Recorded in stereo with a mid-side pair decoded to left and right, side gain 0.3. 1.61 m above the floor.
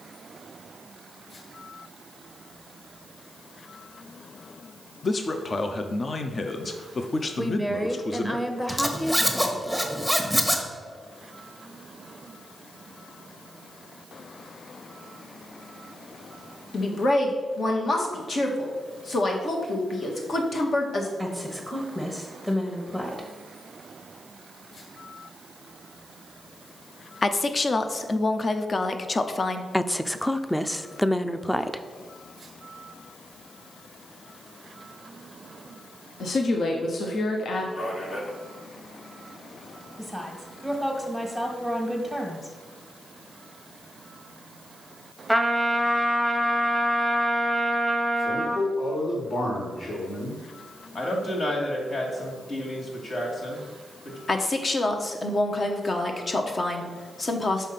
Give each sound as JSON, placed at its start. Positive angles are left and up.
{"t": 5.0, "sound": "a man speaking", "azimuth_deg": 45, "distance_m": 0.7}
{"t": 7.4, "sound": "a woman speaking", "azimuth_deg": 10, "distance_m": 1.1}
{"t": 8.7, "sound": "a zipper", "azimuth_deg": 15, "distance_m": 1.3}
{"t": 16.7, "sound": "a woman speaking", "azimuth_deg": 60, "distance_m": 1.5}
{"t": 21.2, "sound": "a woman speaking", "azimuth_deg": 10, "distance_m": 1.2}
{"t": 27.2, "sound": "a woman speaking", "azimuth_deg": 40, "distance_m": 0.6}
{"t": 29.7, "sound": "a woman speaking", "azimuth_deg": 10, "distance_m": 0.5}
{"t": 36.2, "sound": "a woman speaking", "azimuth_deg": 70, "distance_m": 0.8}
{"t": 37.8, "sound": "a man speaking", "azimuth_deg": 60, "distance_m": 2.0}
{"t": 40.0, "sound": "a woman speaking", "azimuth_deg": 20, "distance_m": 1.8}
{"t": 45.3, "sound": "a trumpet", "azimuth_deg": 10, "distance_m": 1.3}
{"t": 48.2, "sound": "a man speaking", "azimuth_deg": 60, "distance_m": 2.0}
{"t": 51.0, "sound": "a woman speaking", "azimuth_deg": 60, "distance_m": 2.5}
{"t": 54.3, "sound": "a woman speaking", "azimuth_deg": 45, "distance_m": 1.1}